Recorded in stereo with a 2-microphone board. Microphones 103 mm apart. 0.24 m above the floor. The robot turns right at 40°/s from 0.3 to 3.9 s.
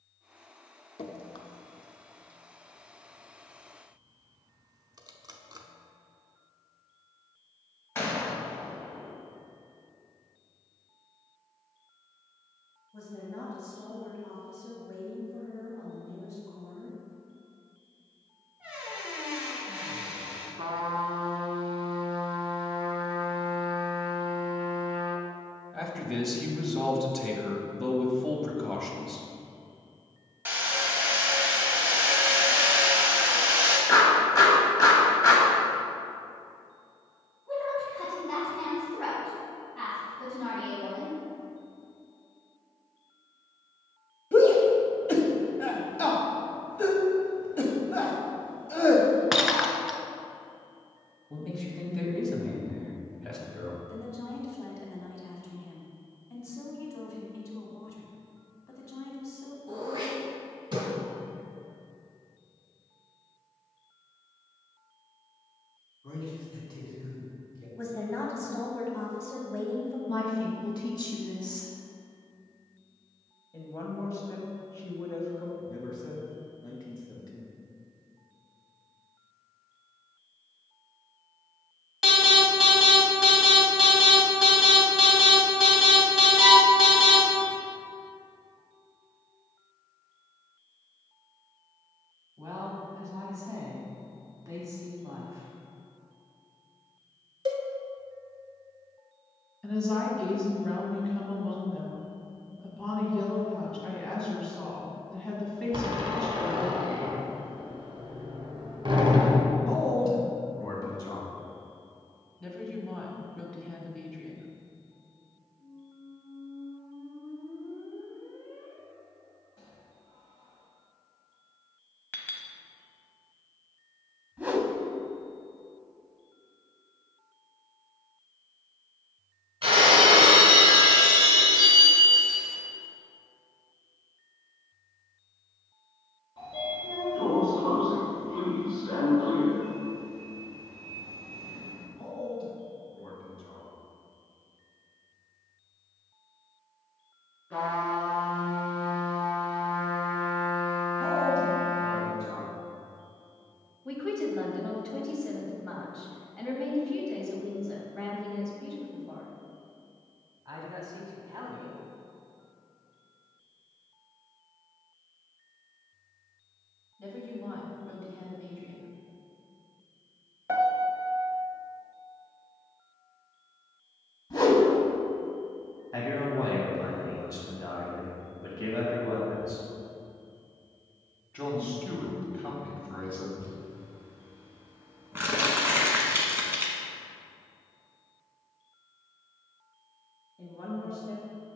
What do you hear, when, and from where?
1.0 s dripping: 65° left (ahead or behind), 0.5 m; by 5.7 s 40° right (ahead or behind), 0.5 m
8.0 s a gunshot: 25° left (ahead or behind), 1.1 m
12.9 s a woman speaking: 30° left (ahead or behind), 1.3 m
18.6 s a squeak: 15° right (ahead or behind), 1.4 m
20.6 s a trumpet: 65° right (ahead or behind), 0.8 m
25.7 s a man speaking: centre (ahead or behind), 0.9 m
30.4 s hammering: 20° right (ahead or behind), 0.9 m
33.9 s a clap: 35° left (ahead or behind), 1.3 m
37.5 s a woman speaking: 5° left (ahead or behind), 1.5 m
44.3 s a shout: 20° left (ahead or behind), 1.0 m
49.3 s breaking glass: 5° right (ahead or behind), 0.6 m
51.3 s a man speaking: 5° left (ahead or behind), 1.6 m
53.9 s a woman speaking: 30° left (ahead or behind), 1.3 m
59.7 s throat clearing: 50° right (ahead or behind), 1.8 m
66.0 s a man speaking: 45° left (ahead or behind), 2 m
67.8 s a woman speaking: 25° left (ahead or behind), 1.2 m
70.1 s a woman speaking: 45° left (ahead or behind), 1.3 m
73.5 s a woman speaking: 30° left (ahead or behind), 1.1 m
75.6 s a man speaking: 45° left (ahead or behind), 1.5 m
82.0 s an alarm: 5° right (ahead or behind), 2 m
86.4 s a violin: 10° right (ahead or behind), 2 m
92.4 s a woman speaking: 30° right (ahead or behind), 1.3 m
97.5 s a cowbell: 55° right (ahead or behind), 0.8 m
99.6 s a woman speaking: 5° left (ahead or behind), 1.4 m
105.7 s a door slam: 55° right (ahead or behind), 1.1 m
109.7 s a man speaking: 40° left (ahead or behind), 1.6 m
112.4 s a woman speaking: 5° left (ahead or behind), 1.0 m
115.6 s a squeak: 40° left (ahead or behind), 2 m
122.1 s a clink: 20° left (ahead or behind), 0.6 m
124.4 s a whoosh: 15° right (ahead or behind), 0.6 m
129.6 s breaking glass: 65° right (ahead or behind), 1.4 m
136.4 s a sliding door: 55° left (ahead or behind), 2 m
142.0 s a man speaking: 50° left (ahead or behind), 1.5 m
147.5 s a trumpet: 15° left (ahead or behind), 1.9 m
151.0 s a man speaking: 30° left (ahead or behind), 1.8 m
153.8 s a woman speaking: 5° left (ahead or behind), 1.4 m
160.4 s a man speaking: 35° right (ahead or behind), 1.3 m
167.0 s a woman speaking: 25° left (ahead or behind), 1.6 m
170.5 s a piano: 25° right (ahead or behind), 0.8 m
174.3 s a whoosh: 40° left (ahead or behind), 0.8 m
175.9 s a man speaking: 40° left (ahead or behind), 1.7 m
181.3 s a man speaking: 15° left (ahead or behind), 1.3 m
183.4 s crumpling: 25° right (ahead or behind), 0.9 m
190.4 s a woman speaking: 40° left (ahead or behind), 1.5 m